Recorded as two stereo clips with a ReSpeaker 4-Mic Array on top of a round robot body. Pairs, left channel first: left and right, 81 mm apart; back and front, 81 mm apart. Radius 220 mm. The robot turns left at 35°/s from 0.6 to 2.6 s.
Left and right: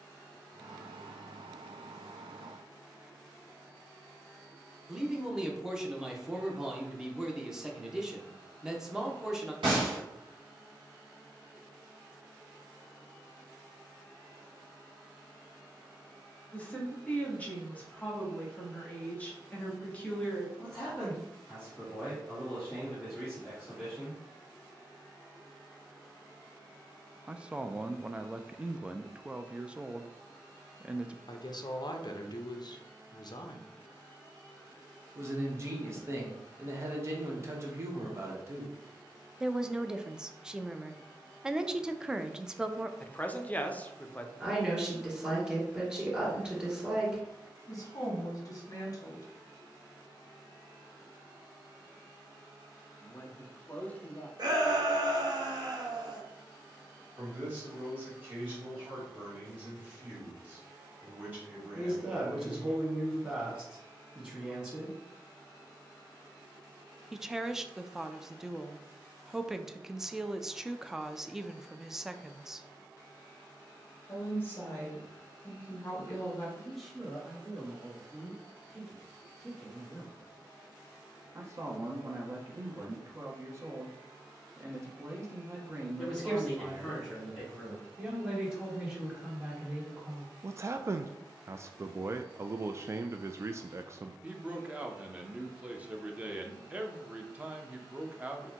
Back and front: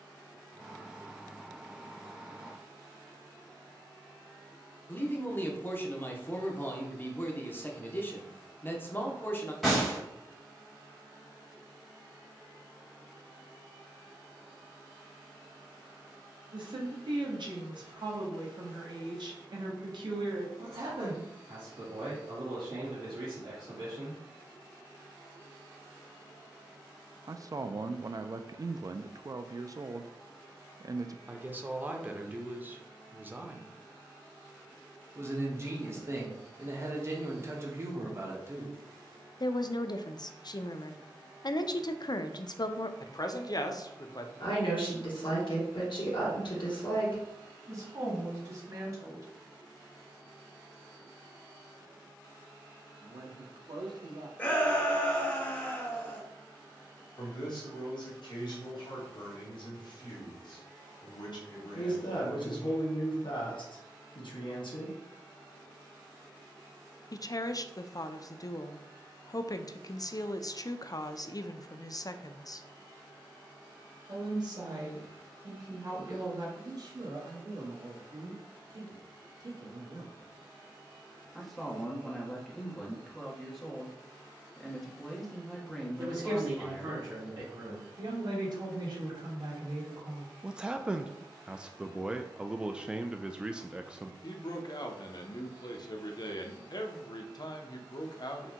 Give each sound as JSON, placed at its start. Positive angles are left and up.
{"t": 4.9, "sound": "a man speaking", "azimuth_deg": -165, "distance_m": 1.0}
{"t": 9.6, "sound": "a gunshot", "azimuth_deg": -90, "distance_m": 0.7}
{"t": 16.5, "sound": "a woman speaking", "azimuth_deg": 20, "distance_m": 1.2}
{"t": 20.6, "sound": "a man speaking", "azimuth_deg": 5, "distance_m": 1.5}
{"t": 27.3, "sound": "a man speaking", "azimuth_deg": -20, "distance_m": 0.5}
{"t": 31.3, "sound": "a woman speaking", "azimuth_deg": 65, "distance_m": 0.7}
{"t": 35.1, "sound": "a man speaking", "azimuth_deg": -45, "distance_m": 1.1}
{"t": 39.4, "sound": "a woman speaking", "azimuth_deg": -170, "distance_m": 0.5}
{"t": 43.0, "sound": "a man speaking", "azimuth_deg": 155, "distance_m": 0.7}
{"t": 44.4, "sound": "a woman speaking", "azimuth_deg": -165, "distance_m": 2.0}
{"t": 47.7, "sound": "a woman speaking", "azimuth_deg": 45, "distance_m": 1.8}
{"t": 53.0, "sound": "a man speaking", "azimuth_deg": 25, "distance_m": 1.0}
{"t": 54.4, "sound": "a shout", "azimuth_deg": -110, "distance_m": 1.4}
{"t": 57.2, "sound": "a man speaking", "azimuth_deg": -155, "distance_m": 1.9}
{"t": 61.8, "sound": "a man speaking", "azimuth_deg": -170, "distance_m": 1.7}
{"t": 67.1, "sound": "a woman speaking", "azimuth_deg": -175, "distance_m": 0.5}
{"t": 74.1, "sound": "a woman speaking", "azimuth_deg": 30, "distance_m": 1.9}
{"t": 76.6, "sound": "a man speaking", "azimuth_deg": 5, "distance_m": 1.3}
{"t": 81.3, "sound": "a man speaking", "azimuth_deg": -95, "distance_m": 1.2}
{"t": 86.0, "sound": "a man speaking", "azimuth_deg": 5, "distance_m": 2.0}
{"t": 88.0, "sound": "a woman speaking", "azimuth_deg": -10, "distance_m": 1.4}
{"t": 90.4, "sound": "a man speaking", "azimuth_deg": -70, "distance_m": 0.5}
{"t": 94.2, "sound": "a man speaking", "azimuth_deg": -160, "distance_m": 0.8}